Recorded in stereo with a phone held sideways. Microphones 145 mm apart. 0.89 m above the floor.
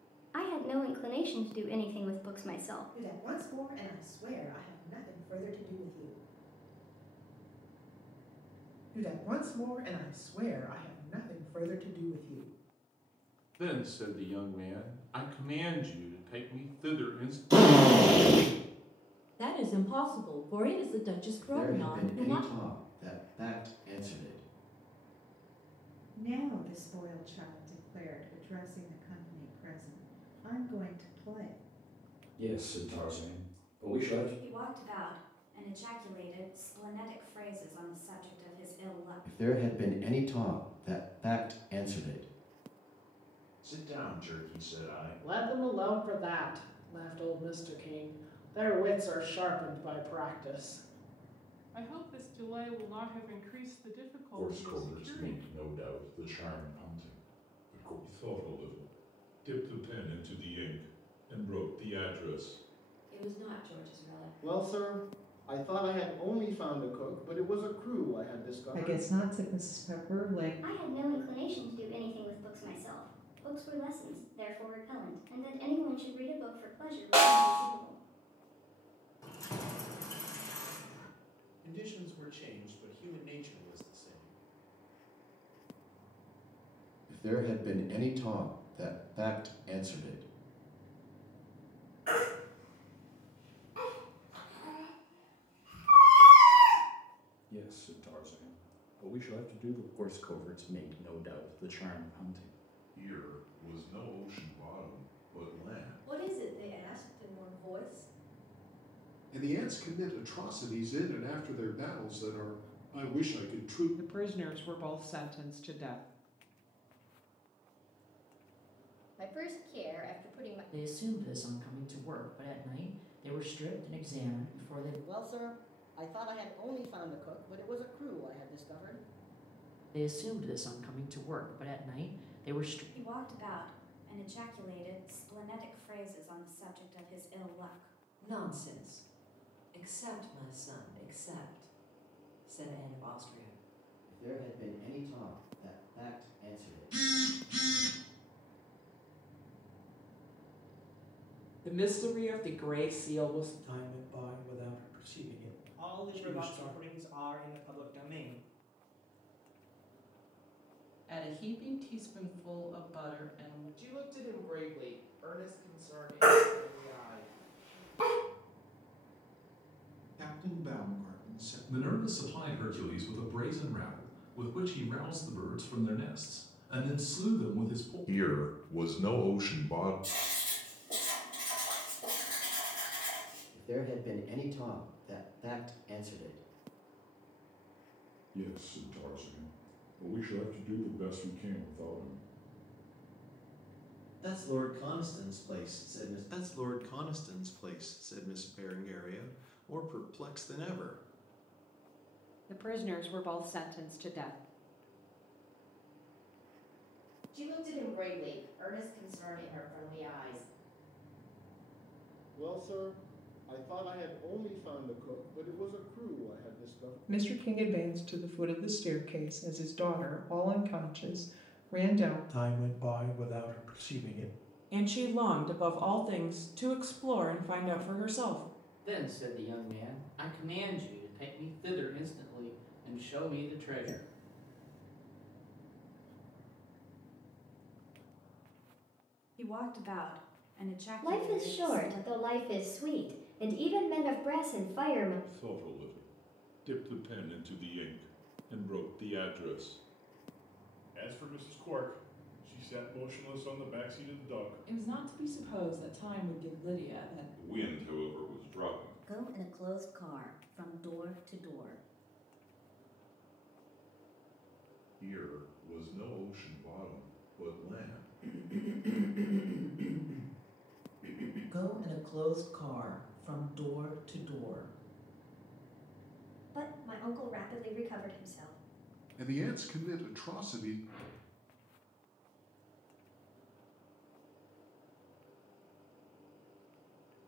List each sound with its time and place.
0.3 s a woman speaking: 10° left (ahead or behind), 0.6 m
2.9 s a woman speaking: 60° right (ahead or behind), 2.5 m
8.9 s a woman speaking: 15° right (ahead or behind), 1.7 m
13.6 s a man speaking: 5° right (ahead or behind), 1.1 m
17.5 s a drill: 25° right (ahead or behind), 1.1 m
19.4 s a woman speaking: 15° left (ahead or behind), 0.8 m
21.4 s a man speaking: 20° right (ahead or behind), 1.1 m
26.2 s a woman speaking: 50° right (ahead or behind), 0.8 m
32.4 s a man speaking: 65° right (ahead or behind), 2 m
34.4 s a woman speaking: 65° right (ahead or behind), 1.3 m
39.2 s a man speaking: 10° left (ahead or behind), 1.0 m
43.6 s a man speaking: 60° right (ahead or behind), 2 m
45.2 s a woman speaking: 30° right (ahead or behind), 1.6 m
51.7 s a woman speaking: 20° right (ahead or behind), 1.0 m
54.4 s a man speaking: 60° right (ahead or behind), 2 m
58.0 s a man speaking: 60° right (ahead or behind), 2.5 m
63.1 s a woman speaking: 60° right (ahead or behind), 1.9 m
64.4 s a man speaking: 15° left (ahead or behind), 1.0 m
68.7 s a woman speaking: 55° right (ahead or behind), 0.6 m
70.6 s a woman speaking: 60° right (ahead or behind), 2.5 m
77.1 s a snare drum: 45° right (ahead or behind), 1.2 m
79.2 s keys jangling: 25° left (ahead or behind), 0.6 m
81.6 s a man speaking: 70° right (ahead or behind), 1.8 m
87.1 s a man speaking: 30° right (ahead or behind), 0.8 m
92.1 s a baby crying: 80° right, 2 m
97.5 s a man speaking: 25° left (ahead or behind), 0.8 m
100.0 s a man speaking: 20° left (ahead or behind), 0.6 m
103.0 s a man speaking: 70° right (ahead or behind), 1.5 m
106.0 s a woman speaking: 70° right (ahead or behind), 2.5 m
109.3 s a man speaking: 60° right (ahead or behind), 1.8 m
114.0 s a woman speaking: 10° left (ahead or behind), 0.5 m
119.2 s a woman speaking: 15° right (ahead or behind), 0.9 m
120.7 s a man speaking: 30° right (ahead or behind), 1.1 m
125.1 s a man speaking: 40° right (ahead or behind), 0.7 m
129.9 s a man speaking: 5° right (ahead or behind), 0.7 m
132.9 s a woman speaking: 70° right (ahead or behind), 2 m
138.2 s a woman speaking: 60° right (ahead or behind), 2 m
144.1 s a man speaking: 75° right (ahead or behind), 1.4 m
146.9 s a phone buzzing: 35° right (ahead or behind), 1.9 m
151.7 s a woman speaking: 10° left (ahead or behind), 1.3 m
153.6 s a man speaking: 80° right, 2.5 m
155.8 s a man speaking: 65° right (ahead or behind), 1.3 m
161.1 s a woman speaking: centre (ahead or behind), 1.2 m
163.8 s a woman speaking: 30° right (ahead or behind), 1.1 m
166.2 s a baby crying: 50° right (ahead or behind), 1.2 m
170.2 s a man speaking: 35° right (ahead or behind), 1.6 m
171.7 s a man speaking: 35° right (ahead or behind), 2 m
178.1 s a man speaking: 30° left (ahead or behind), 0.5 m
180.0 s writing: 70° right (ahead or behind), 1.6 m
183.5 s a man speaking: 65° right (ahead or behind), 1.6 m
188.3 s a man speaking: 60° right (ahead or behind), 0.7 m
194.2 s a man speaking: 75° right (ahead or behind), 2 m
196.3 s a man speaking: 5° left (ahead or behind), 0.5 m
202.5 s a woman speaking: 10° left (ahead or behind), 0.6 m
207.3 s a woman speaking: 70° right (ahead or behind), 2.5 m
212.4 s a man speaking: 55° right (ahead or behind), 1.2 m
217.1 s a woman speaking: 40° right (ahead or behind), 0.8 m
222.3 s a man speaking: 25° left (ahead or behind), 1.1 m
224.7 s a woman speaking: 40° right (ahead or behind), 0.7 m
228.8 s a man speaking: 75° right (ahead or behind), 2.5 m
233.9 s dishes clattering: 25° left (ahead or behind), 1.0 m
239.4 s a woman speaking: 10° left (ahead or behind), 0.7 m
241.0 s a woman speaking: 30° right (ahead or behind), 1.5 m
245.2 s a man speaking: 45° right (ahead or behind), 0.6 m
250.9 s a man speaking: 60° right (ahead or behind), 1.2 m
254.7 s a woman speaking: 70° right (ahead or behind), 2.5 m
257.4 s a man speaking: 75° right (ahead or behind), 2 m
259.1 s a woman speaking: 20° right (ahead or behind), 0.7 m
265.0 s a man speaking: 60° right (ahead or behind), 0.9 m
268.2 s a cough: 55° right (ahead or behind), 1.0 m
271.5 s a woman speaking: 50° right (ahead or behind), 1.3 m
276.5 s a woman speaking: 50° right (ahead or behind), 1.7 m
279.2 s a man speaking: 10° right (ahead or behind), 0.5 m
280.9 s a whoosh: centre (ahead or behind), 1.4 m